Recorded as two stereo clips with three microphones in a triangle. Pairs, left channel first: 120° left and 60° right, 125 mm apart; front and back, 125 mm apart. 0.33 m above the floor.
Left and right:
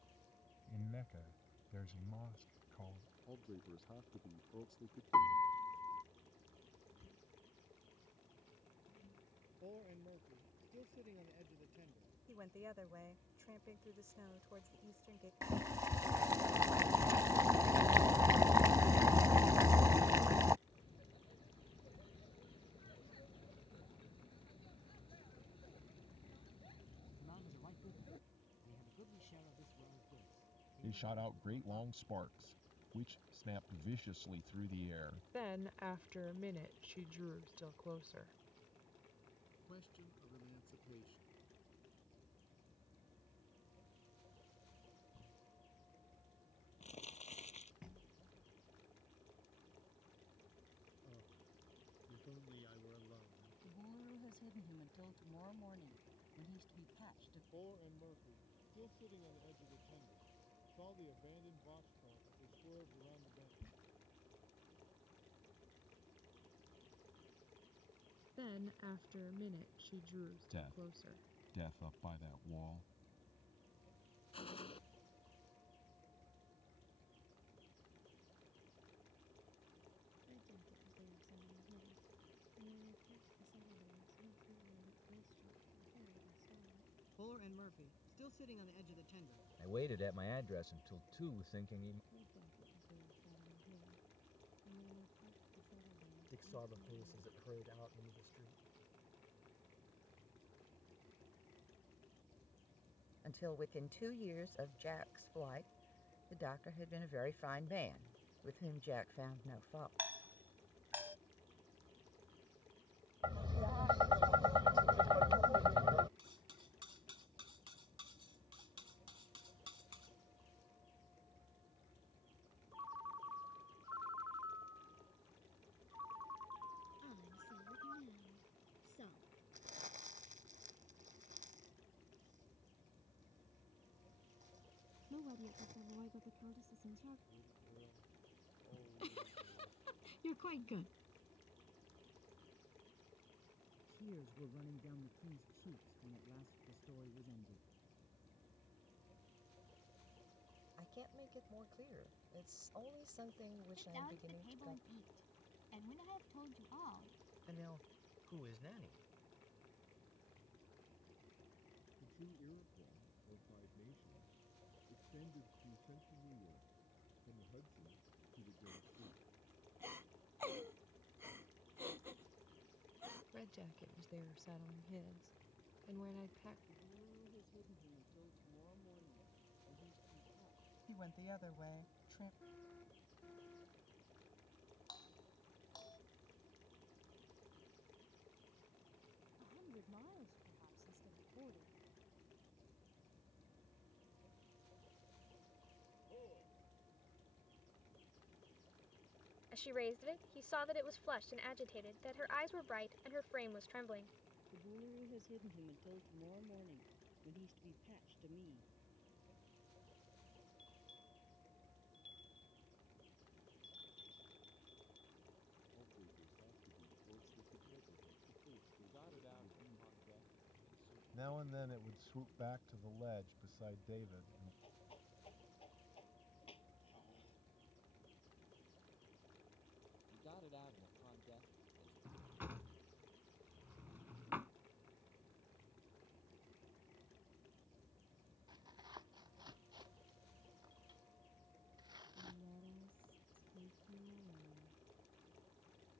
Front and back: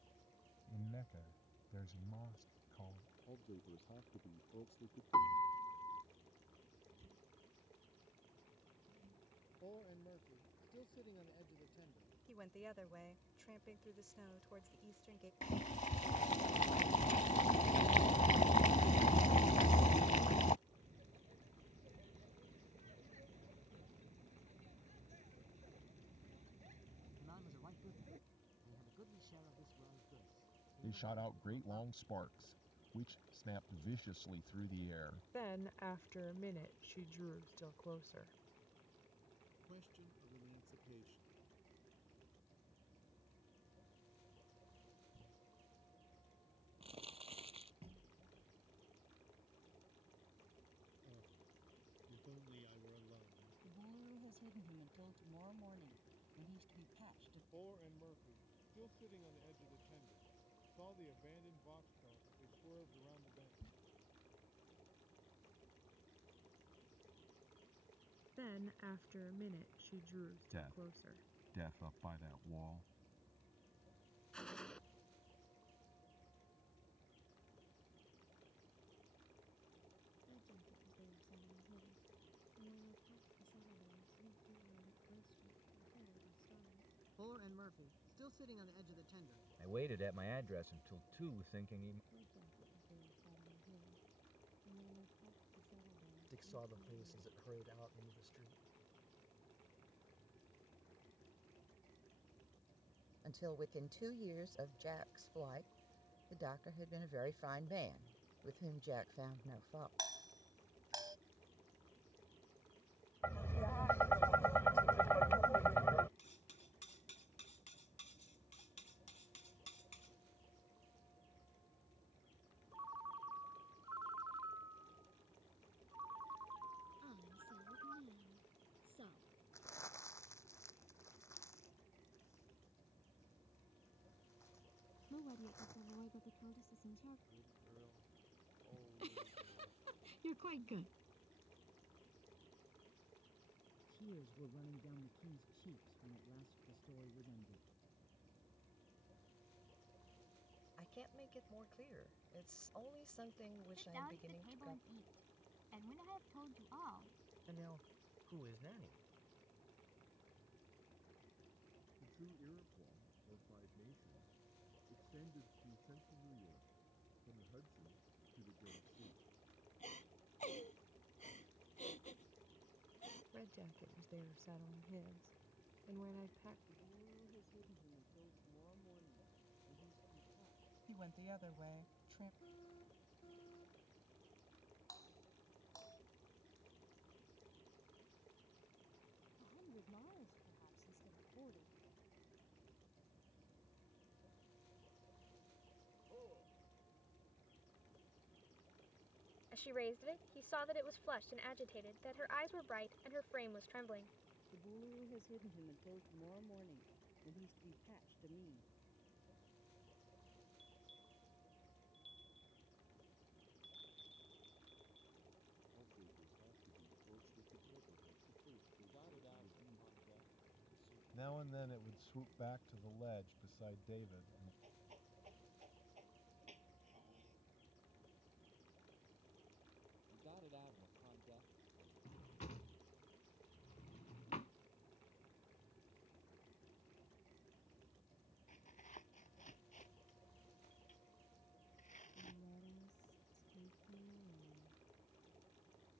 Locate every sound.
0.7 s a man speaking: 45° left
3.3 s a man speaking: 35° left
5.1 s a piano: 55° left
6.9 s a squeak: 150° left
9.6 s a man speaking: 50° right
12.3 s a woman speaking: 95° right
15.4 s boiling: 5° left
20.7 s laughter: 165° left
27.2 s a man speaking: 130° left
30.8 s a man speaking: 40° right
35.3 s a woman speaking: 5° right
39.5 s a man speaking: 160° left
45.1 s crumpling: 140° left
47.8 s knocking: 145° right
51.0 s a man speaking: 170° left
53.6 s a woman speaking: 160° left
57.5 s a man speaking: 80° left
63.6 s a squeak: 5° left
68.4 s a woman speaking: 110° right
70.5 s a man speaking: 110° left
74.3 s a gunshot: 85° left
80.3 s a woman speaking: 50° right
87.2 s a man speaking: 125° left
89.6 s a man speaking: 125° left
92.1 s a woman speaking: 120° left
96.3 s a man speaking: 90° left
103.2 s a woman speaking: straight behind
110.0 s a doorbell: 130° right
113.2 s tapping: 60° right
116.2 s cutlery clinking: 15° right
122.7 s a ringtone: 120° right
127.0 s a woman speaking: 140° left
129.5 s crumpling: 70° right
135.1 s a woman speaking: 30° right
137.3 s a man speaking: 110° left
138.7 s a giggle: 155° left
143.9 s a man speaking: 55° left
150.8 s a woman speaking: 80° right
153.8 s a woman speaking: 105° left
157.5 s a man speaking: 140° right
162.0 s a man speaking: 120° left
168.7 s crying: 10° left
173.3 s a woman speaking: 145° right
176.7 s a woman speaking: 65° left
180.9 s a woman speaking: 155° left
182.4 s an alarm: 40° left
184.9 s a doorbell: 65° left
189.4 s a woman speaking: 30° right
196.1 s a man speaking: 110° left
199.5 s a woman speaking: 55° left
204.5 s a woman speaking: 70° right
210.6 s a bell: 35° right
215.7 s a man speaking: 145° left
218.8 s a man speaking: 40° left
221.1 s a man speaking: 20° right
224.6 s a whoosh: 160° left
230.1 s a man speaking: 160° left
232.1 s a drawer: 15° left
238.5 s tearing paper: 5° right
242.2 s a woman speaking: 15° right